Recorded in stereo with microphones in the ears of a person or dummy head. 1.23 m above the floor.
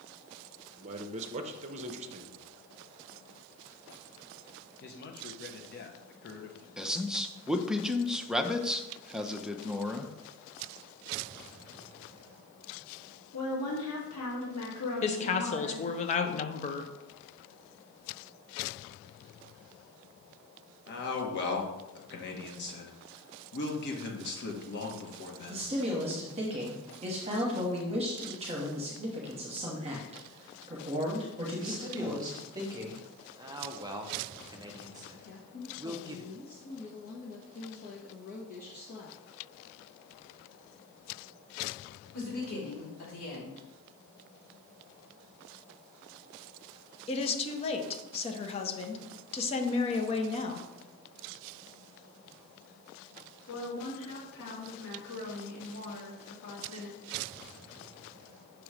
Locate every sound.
0.8 s a man speaking: 35° right (ahead or behind), 0.7 m
4.8 s a man speaking: 55° left (ahead or behind), 0.8 m
6.8 s a man speaking: 5° right (ahead or behind), 0.5 m
13.3 s a woman speaking: 80° left, 1.8 m
15.0 s a woman speaking: 35° left (ahead or behind), 0.5 m
20.9 s a man speaking: 60° left (ahead or behind), 1.3 m
25.5 s a man speaking: 25° right (ahead or behind), 1.1 m
31.6 s a man speaking: 20° right (ahead or behind), 1.3 m
33.4 s a man speaking: 25° right (ahead or behind), 0.6 m
35.2 s a woman speaking: 45° left (ahead or behind), 1.0 m
42.1 s a woman speaking: 85° left, 3 m
47.1 s a woman speaking: 30° left (ahead or behind), 0.9 m
53.5 s a woman speaking: 80° left, 3 m